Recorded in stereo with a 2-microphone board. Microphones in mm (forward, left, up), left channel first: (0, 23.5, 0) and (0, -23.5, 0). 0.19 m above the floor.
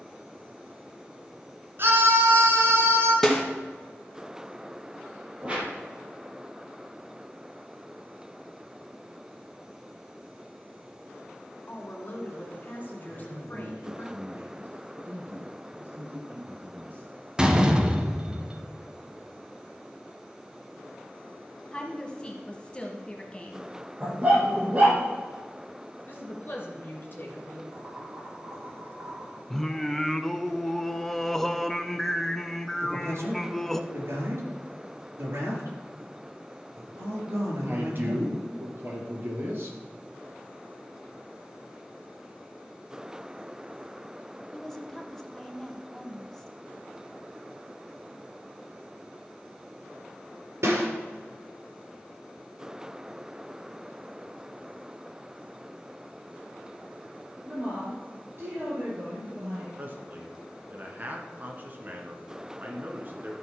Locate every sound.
1.8 s a scream: 50° right (ahead or behind), 2.5 m; by 3.1 s 60° right (ahead or behind), 3 m
3.2 s a snare drum: 10° left (ahead or behind), 1.4 m
5.4 s a whoosh: 30° right (ahead or behind), 3 m
11.7 s a woman speaking: 40° left (ahead or behind), 2 m
13.1 s a man speaking: 40° right (ahead or behind), 1.5 m
17.4 s a door slam: 15° right (ahead or behind), 0.9 m
21.7 s a woman speaking: 20° left (ahead or behind), 1.0 m
24.0 s a dog barking: 35° right (ahead or behind), 3.5 m
26.1 s a woman speaking: 45° left (ahead or behind), 2.5 m
27.7 s boiling: 55° right (ahead or behind), 3.5 m
29.5 s singing: 10° left (ahead or behind), 0.6 m
32.8 s a man speaking: 60° right (ahead or behind), 3.5 m
37.6 s a man speaking: 50° right (ahead or behind), 3 m
44.5 s a woman speaking: 10° left (ahead or behind), 1.1 m
50.6 s a snare drum: 65° right (ahead or behind), 3.5 m
57.5 s a woman speaking: 45° right (ahead or behind), 3.5 m
59.8 s a man speaking: 35° right (ahead or behind), 1.9 m